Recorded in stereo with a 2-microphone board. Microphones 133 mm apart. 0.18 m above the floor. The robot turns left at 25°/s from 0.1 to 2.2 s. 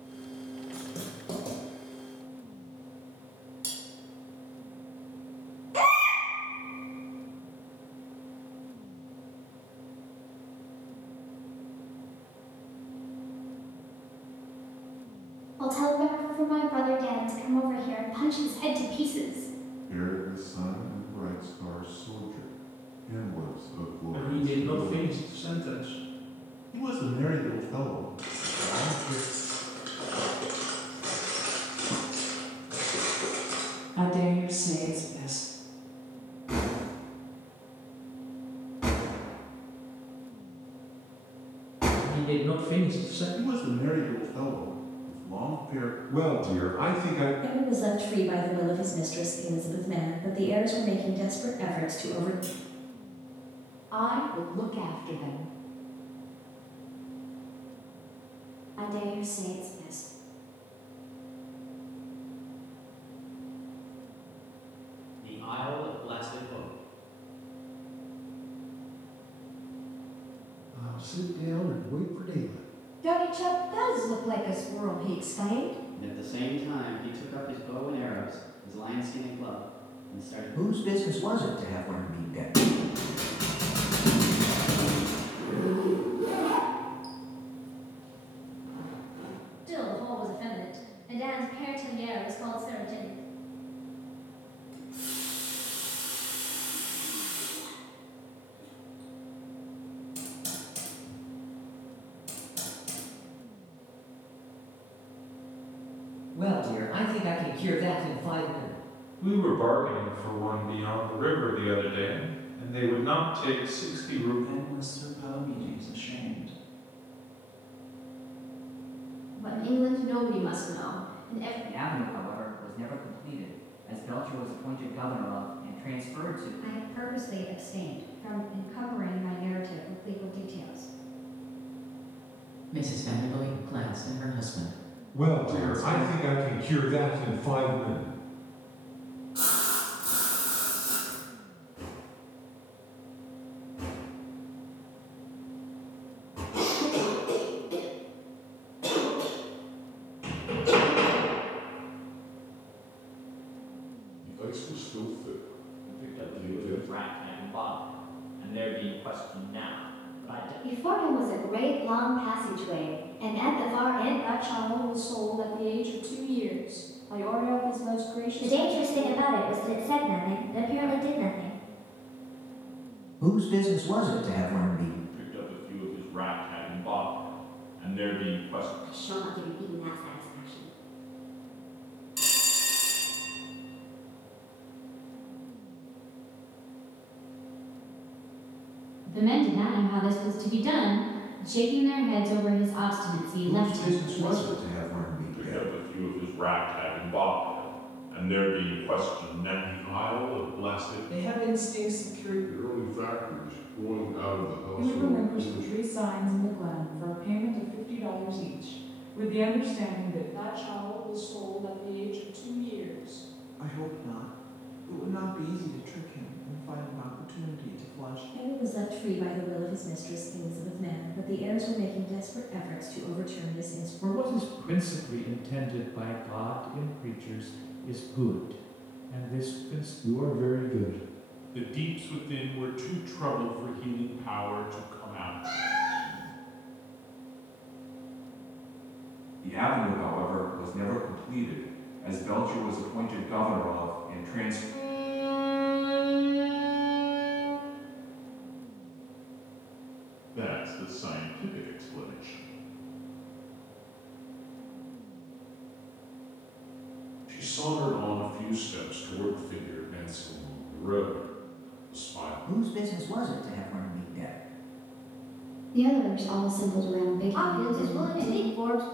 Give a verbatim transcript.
I'll telegraph for my brother Dan to come over here and punch his head to pieces. Eric, the son of the Bright Star soldier, and was of glory. But he did not finish the sentence. He was a merry little fellow. I dare say it's best. He did not finish the sentence. He was a merry little fellow. Long hair. Well, dear, I think I... Edward was left free by the will of his mistress, Elizabeth Mann, but the heirs were making desperate efforts to over... I would look after them. I dare say it's best. The Isle of Blessed Hope. I'll sit down and wait for daylight. Doggy Chuck does look like a squirrel, he exclaimed. And at the same time, he took up his bow and arrows, his lion's-skin and glove, and started... Whose business was it to have one mean dead? Still, the hall was effeminate, and Dan's père Tillière was called Sarah-Jane. Well, dear, I think I can cure that in five minutes. We were bargaining for one beyond the river the other day, and they would not take sixty rupees. And was Sir Palamedes ashamed? But in England, nobody must know. And every the avenue, however, was never completed, as Belcher was appointed governor of and transferred to. I have purposely abstained from encumbering my narrative with legal details. Missus Vanderbilt glanced at her husband. Well, dear, I think I can cure that in five minutes. The ice was still thick. I picked up the good rack and bottom, and there being questioned now. Before him was a great long passageway, and at the far end, that child was sold at the age of two years by order of his most gracious. The dangerous thing about it was that it said nothing, and apparently did nothing. Whose business was it to have one be? Picked up a few of his rat tat and bottom, and there being questioned. I shall not give you even that satisfaction. The men did not know how this was to be done. Shaking their heads over his obstinacy, left him. Whose business was it to have one be? Picked up a few of his rat tat and bottom, and there being questioned now the Isle of Blessed. They have instincts of curiosity. They're only factors growing out of the house. He relinquished the three signs in the glen for a payment of fifty dollars each, with the understanding that that child was sold at the age of two years. I hope not. It would not be easy to trick him and find an opportunity to flush. Henry was left free by the will of his mistress, Elizabeth Mann, but the heirs were making desperate efforts to overturn this instrument. For what is principally intended by God in creatures is good, and this is... You are very good. The deeps within were too troubled for healing power to come out. The avenue, however, was never completed, as Belcher was appointed governor of and transferred. That's the scientific explanation. She sauntered on a few steps toward the figure dancing along the road. A smile. Whose business was it to have one meet dead? The others all assembled around Big. I was willing to take Forbes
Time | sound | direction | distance
0.7 | writing | 15° left (ahead or behind) | 1.2 m
3.6 | cutlery clinking | 15° right (ahead or behind) | 0.9 m
5.7 | a baby crying | 65° right (ahead or behind) | 0.7 m
15.6 | a woman speaking | centre (ahead or behind) | 1.6 m
19.9 | a man speaking | 20° right (ahead or behind) | 1.3 m
24.1 | a woman speaking | 25° left (ahead or behind) | 1.6 m
26.7 | a man speaking | 25° left (ahead or behind) | 1.2 m
28.2 | keys jangling | 15° right (ahead or behind) | 1.0 m
34.0 | a woman speaking | 55° right (ahead or behind) | 1.6 m
36.5 | knocking | 5° left (ahead or behind) | 0.9 m
42.0 | a woman speaking | 20° left (ahead or behind) | 1.3 m
43.4 | a man speaking | 25° right (ahead or behind) | 1.1 m
46.1 | a man speaking | 25° right (ahead or behind) | 1.1 m
47.4 | a woman speaking | 5° right (ahead or behind) | 1.8 m
52.4 | a clunk | 50° right (ahead or behind) | 1.9 m
53.9 | a woman speaking | 25° left (ahead or behind) | 1.2 m
58.8 | a woman speaking | 25° right (ahead or behind) | 1.4 m
65.2 | a man speaking | 45° left (ahead or behind) | 1.5 m
70.7 | a man speaking | 35° right (ahead or behind) | 1.2 m
73.0 | a woman speaking | 5° left (ahead or behind) | 1.1 m
76.0 | a man speaking | 30° left (ahead or behind) | 1.7 m
80.5 | a man speaking | 15° left (ahead or behind) | 1.1 m
82.5 | a thud | 30° left (ahead or behind) | 0.9 m
85.3 | a zipper | 50° right (ahead or behind) | 0.6 m
89.7 | a woman speaking | 10° left (ahead or behind) | 1.4 m
94.7 | a running tap | 15° right (ahead or behind) | 1.2 m
100.2 | typing on a keyboard | 55° right (ahead or behind) | 1.2 m
106.3 | a man speaking | 40° right (ahead or behind) | 1.5 m
109.2 | a man speaking | 30° left (ahead or behind) | 1.9 m
114.4 | a woman speaking | 20° left (ahead or behind) | 1.9 m
119.4 | a woman speaking | 20° left (ahead or behind) | 1.7 m
121.6 | a man speaking | 15° right (ahead or behind) | 1.1 m
126.6 | a woman speaking | 15° left (ahead or behind) | 1.1 m
132.7 | a woman speaking | 40° right (ahead or behind) | 1.7 m
135.1 | a man speaking | 5° left (ahead or behind) | 1.3 m
139.3 | a splash | 40° right (ahead or behind) | 1.3 m
141.8 | knocking | 20° left (ahead or behind) | 1.9 m
146.5 | a cough | 25° left (ahead or behind) | 1.4 m
150.2 | hammering | 25° right (ahead or behind) | 1.0 m
154.2 | a man speaking | 45° right (ahead or behind) | 2.0 m
155.9 | a man speaking | 30° right (ahead or behind) | 1.3 m
160.6 | a woman speaking | 50° left (ahead or behind) | 1.7 m
164.2 | a woman speaking | 15° right (ahead or behind) | 1.3 m
168.4 | a woman speaking | 30° right (ahead or behind) | 1.2 m
173.2 | a man speaking | 20° left (ahead or behind) | 1.0 m
175.0 | a man speaking | 45° right (ahead or behind) | 1.6 m
178.8 | a woman speaking | 45° right (ahead or behind) | 1.5 m
182.2 | a bell | centre (ahead or behind) | 0.6 m
189.1 | a woman speaking | 25° right (ahead or behind) | 1.1 m
193.4 | a man speaking | 35° left (ahead or behind) | 1.6 m
195.2 | a man speaking | 40° left (ahead or behind) | 1.5 m
199.6 | a man speaking | 25° left (ahead or behind) | 1.8 m
201.1 | a woman speaking | 40° right (ahead or behind) | 1.5 m
202.5 | a man speaking | 30° right (ahead or behind) | 1.6 m
204.8 | a woman speaking | 15° right (ahead or behind) | 1.5 m
210.3 | a woman speaking | 30° left (ahead or behind) | 1.5 m
213.6 | a woman speaking | 20° right (ahead or behind) | 1.1 m
218.3 | a woman speaking | 5° right (ahead or behind) | 1.5 m
224.0 | a man speaking | 5° left (ahead or behind) | 1.3 m
230.0 | a man speaking | 5° left (ahead or behind) | 1.5 m
231.5 | a man speaking | centre (ahead or behind) | 1.1 m
235.4 | a cat meowing | 30° right (ahead or behind) | 0.7 m
239.4 | a man speaking | 5° right (ahead or behind) | 1.1 m
244.7 | a violin | 35° left (ahead or behind) | 0.6 m
250.3 | a man speaking | 20° right (ahead or behind) | 1.0 m
257.3 | a man speaking | 20° left (ahead or behind) | 1.8 m
262.5 | a man speaking | 25° right (ahead or behind) | 1.0 m
265.7 | a woman speaking | 35° right (ahead or behind) | 1.2 m
267.3 | a woman speaking | 10° right (ahead or behind) | 1.4 m